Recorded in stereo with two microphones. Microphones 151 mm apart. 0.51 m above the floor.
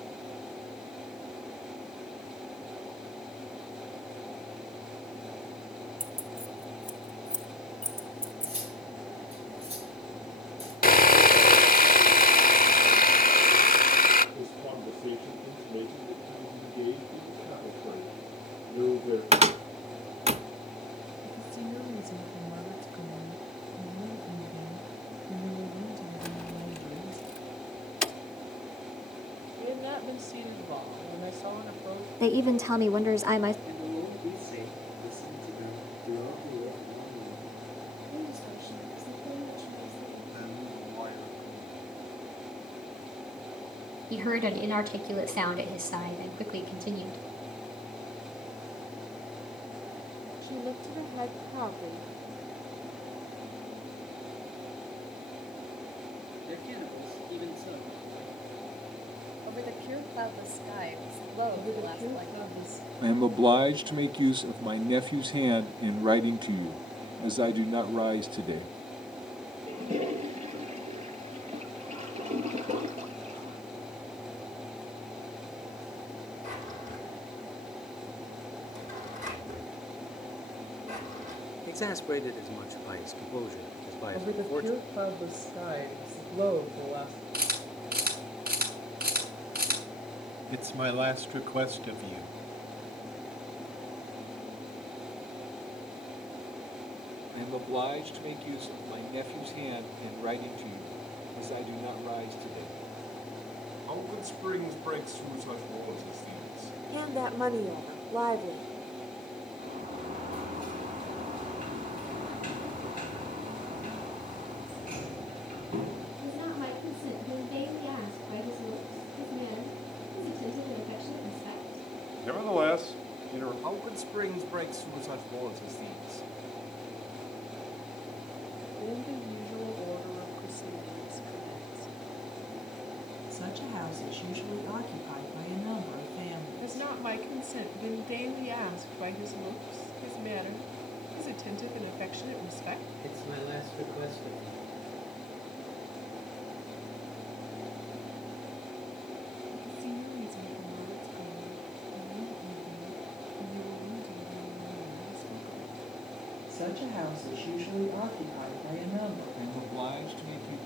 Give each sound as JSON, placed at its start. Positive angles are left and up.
{"t": 6.0, "sound": "keys jangling", "side_deg": -65, "distance_m": 1.5}
{"t": 8.4, "sound": "cutlery clinking", "side_deg": -40, "distance_m": 6.0}
{"t": 10.8, "sound": "sawing", "side_deg": 70, "distance_m": 0.7}
{"t": 14.3, "sound": "a man speaking", "side_deg": -35, "distance_m": 9.5}
{"t": 19.3, "sound": "a cupboard door", "side_deg": -45, "distance_m": 0.6}
{"t": 21.2, "sound": "a woman speaking", "side_deg": -25, "distance_m": 3.0}
{"t": 26.2, "sound": "keys jangling", "side_deg": 5, "distance_m": 0.9}
{"t": 29.6, "sound": "a woman speaking", "side_deg": -50, "distance_m": 2.5}
{"t": 32.2, "sound": "a woman speaking", "side_deg": -20, "distance_m": 0.9}
{"t": 33.6, "sound": "a man speaking", "side_deg": -80, "distance_m": 8.5}
{"t": 38.1, "sound": "a woman speaking", "side_deg": -80, "distance_m": 7.0}
{"t": 40.3, "sound": "a man speaking", "side_deg": -40, "distance_m": 3.5}
{"t": 44.1, "sound": "a woman speaking", "side_deg": -70, "distance_m": 2.5}
{"t": 50.4, "sound": "a woman speaking", "side_deg": -25, "distance_m": 1.0}
{"t": 56.5, "sound": "a man speaking", "side_deg": -85, "distance_m": 5.5}
{"t": 59.5, "sound": "a woman speaking", "side_deg": -70, "distance_m": 2.5}
{"t": 61.5, "sound": "a woman speaking", "side_deg": -50, "distance_m": 5.0}
{"t": 63.0, "sound": "a man speaking", "side_deg": -30, "distance_m": 0.8}
{"t": 69.7, "sound": "a toilet flushing", "side_deg": -50, "distance_m": 5.0}
{"t": 76.4, "sound": "a drawer", "side_deg": -55, "distance_m": 5.5}
{"t": 81.7, "sound": "a man speaking", "side_deg": 20, "distance_m": 0.8}
{"t": 84.1, "sound": "a woman speaking", "side_deg": -25, "distance_m": 1.8}
{"t": 87.3, "sound": "a camera shutter", "side_deg": -80, "distance_m": 6.0}
{"t": 90.5, "sound": "a man speaking", "side_deg": -45, "distance_m": 1.9}
{"t": 97.3, "sound": "a man speaking", "side_deg": -40, "distance_m": 1.5}
{"t": 103.9, "sound": "a man speaking", "side_deg": -50, "distance_m": 4.0}
{"t": 106.9, "sound": "a woman speaking", "side_deg": -25, "distance_m": 1.4}
{"t": 109.6, "sound": "a sliding door", "side_deg": -60, "distance_m": 7.0}
{"t": 116.2, "sound": "a woman speaking", "side_deg": -40, "distance_m": 6.0}
{"t": 122.2, "sound": "a man speaking", "side_deg": -5, "distance_m": 1.4}
{"t": 123.6, "sound": "a man speaking", "side_deg": -20, "distance_m": 1.8}
{"t": 128.8, "sound": "a woman speaking", "side_deg": 15, "distance_m": 1.0}
{"t": 133.3, "sound": "a woman speaking", "side_deg": -40, "distance_m": 5.5}
{"t": 136.6, "sound": "a woman speaking", "side_deg": -60, "distance_m": 3.0}
{"t": 143.0, "sound": "a man speaking", "side_deg": -55, "distance_m": 7.0}
{"t": 149.5, "sound": "a woman speaking", "side_deg": -55, "distance_m": 6.0}
{"t": 156.5, "sound": "a woman speaking", "side_deg": -70, "distance_m": 3.5}
{"t": 159.4, "sound": "a man speaking", "side_deg": -30, "distance_m": 3.5}